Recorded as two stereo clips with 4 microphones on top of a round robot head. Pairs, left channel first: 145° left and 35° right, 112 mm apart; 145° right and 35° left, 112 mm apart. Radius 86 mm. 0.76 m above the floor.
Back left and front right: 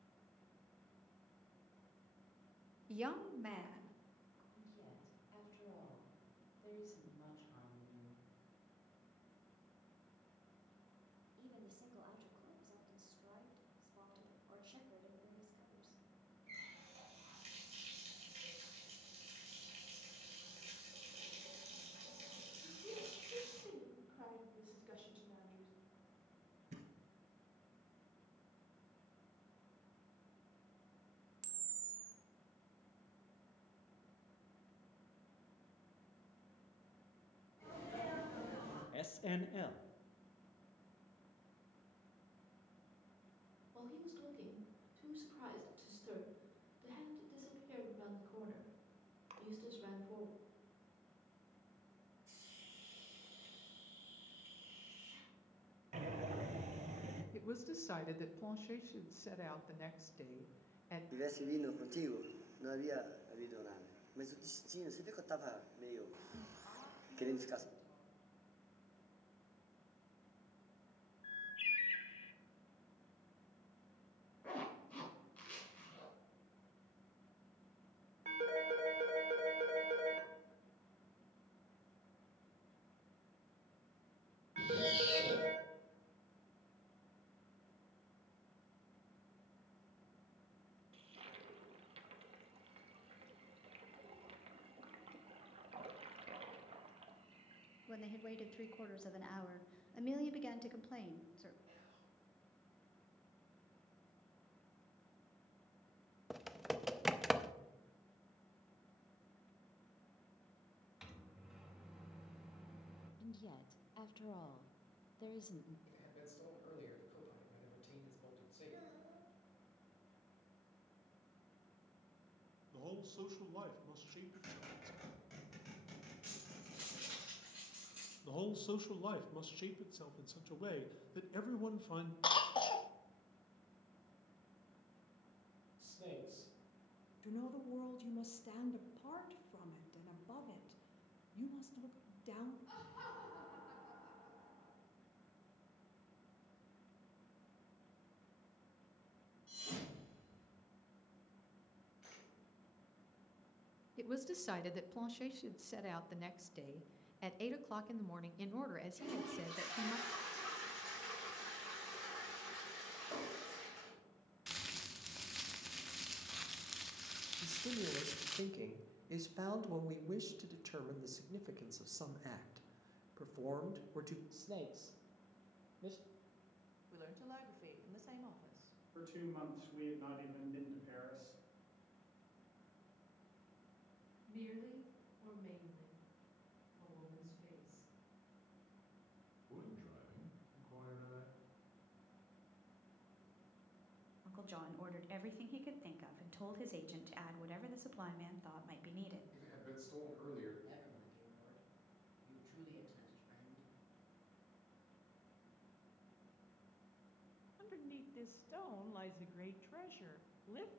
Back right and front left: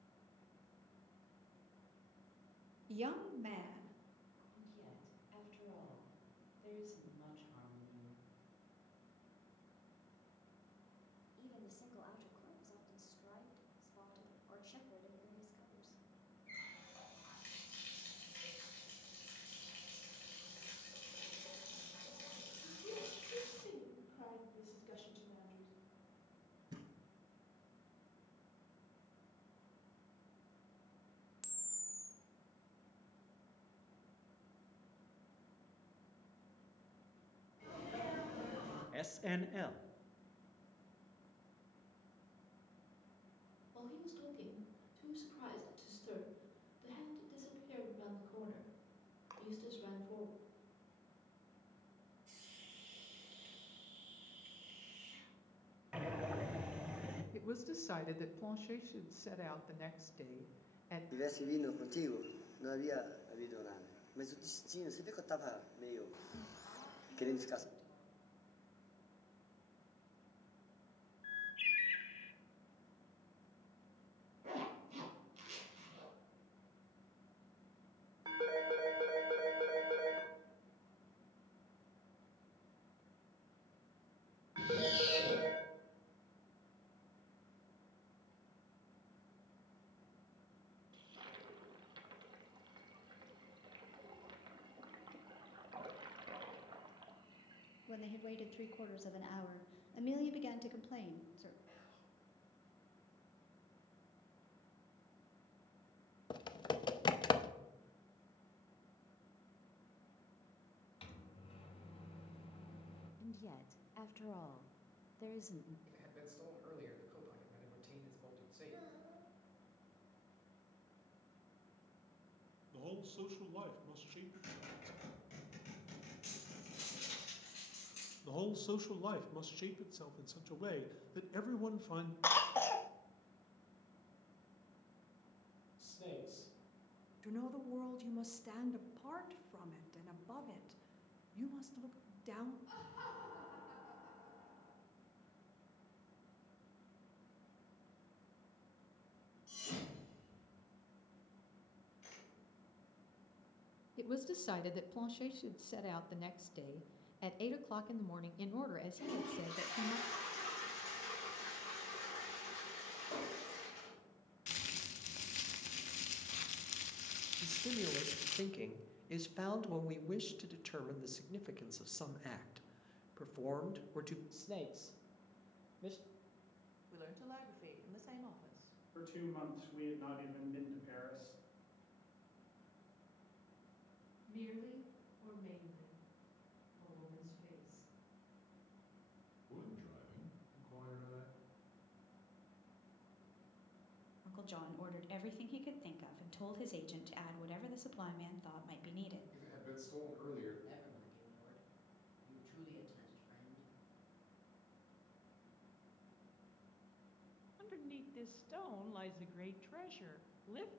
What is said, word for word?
Young man. Yet, after all, there isn't much harmony here. Even the single outer coat is often striped, spotted, or checkered in various colors. Yes, please continue, cried Missus Gushing to Marjorie. S N L. While he was talking, too surprised to stir, the hand disappeared round the corner. Eustace ran forward. It was decided that Planchet should set out the next day and tivesse vindo contigo, não havia havido nada. Mas o destino, você vê que eu estava meio querendo ficar. When they had waited three quarters of an hour, Amelia began to complain. Sir. And yet, after all, there isn't... If it had been stolen earlier, the co-pilot might have retained its bolted safe. The whole social life must shape itself. The whole social life must shape itself in such a way that everyone finds... Snakes. To know the world, you must stand apart from it and above it. You must look down... It was decided that Planchet should set out the next day at eight o'clock in the morning in order, as he had said, that he might... The stimulus, thinking, is found when we wish to determine the significance of some act, performed or to... Snakes. Miss... We learned telegraphy in the same office. For two months we had not even been to Paris. Nearly or mainly a woman's face. Wood driving? Inquire that. Uncle John ordered everything he could think of and told his agent to add whatever the supply man thought might be needed. If it had been stolen earlier... Never, my dear lord. You are truly a talented friend. Underneath this stone lies a great treasure. Lift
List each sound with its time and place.
2.9 s a woman speaking: 40° left, 0.8 m; by 4.4 s 45° left, 2.5 m
4.5 s a woman speaking: 150° right, 3 m
11.4 s a woman speaking: 85° right, 1.7 m
16.5 s a running tap: 70° right, 2.5 m
22.6 s a woman speaking: 115° right, 2.5 m
26.7 s a thud: 15° right, 1.3 m
31.4 s a camera shutter: 50° right, 0.7 m
37.6 s a sneeze: 140° right, 4.5 m
38.9 s a man speaking: 125° left, 0.6 m
43.7 s a woman speaking: 110° right, 3 m
49.3 s a splash: 20° right, 1.1 m
52.3 s a hiss: 30° left, 3 m
55.9 s breathing: 45° right, 1.1 m
57.3 s a woman speaking: straight behind, 0.9 m
61.1 s a man speaking: 90° right, 0.6 m
66.7 s a woman speaking: 155° right, 1.6 m
71.2 s a bird: straight behind, 0.6 m
74.4 s a zipper: 65° left, 2 m
78.2 s a phone ringing: 15° right, 1.7 m
84.6 s a squeak: 120° right, 3.5 m
90.9 s a toilet flushing: 10° right, 0.8 m
97.9 s a woman speaking: 135° right, 1.0 m
101.7 s whispering: 70° right, 2.5 m
106.3 s typing on a keyboard: 125° right, 0.5 m
111.0 s a microwave: 125° right, 1.3 m
113.2 s a woman speaking: 165° left, 0.6 m
115.9 s a man speaking: 110° left, 2.5 m
118.7 s a child speaking: 15° right, 1.7 m
122.7 s a man speaking: 10° left, 1.0 m
124.1 s a zipper: 130° right, 4.5 m
126.2 s keys jangling: 115° right, 5 m
128.2 s a man speaking: 175° left, 0.8 m
132.2 s a cough: 155° left, 0.5 m
135.8 s a man speaking: 110° right, 4 m
137.2 s a woman speaking: 125° left, 1.1 m
142.7 s laughter: 135° right, 5.5 m
149.5 s a thud: 135° right, 4 m
152.0 s a camera shutter: 125° right, 4.5 m
154.0 s a woman speaking: 125° right, 0.5 m
159.0 s a toilet flushing: 125° right, 5.5 m
164.5 s crumpling: 125° right, 0.6 m
167.4 s a man speaking: 60° right, 0.9 m
174.3 s a man speaking: 45° right, 0.7 m
176.9 s a woman speaking: 5° right, 1.0 m
178.9 s a man speaking: 95° right, 2.5 m
184.3 s a woman speaking: 135° right, 5 m
189.5 s a man speaking: 115° right, 2.5 m
194.2 s a woman speaking: 110° right, 1.0 m
199.3 s a man speaking: 125° right, 5.5 m
200.7 s a man speaking: 95° right, 4 m
207.6 s a woman speaking: 160° left, 0.8 m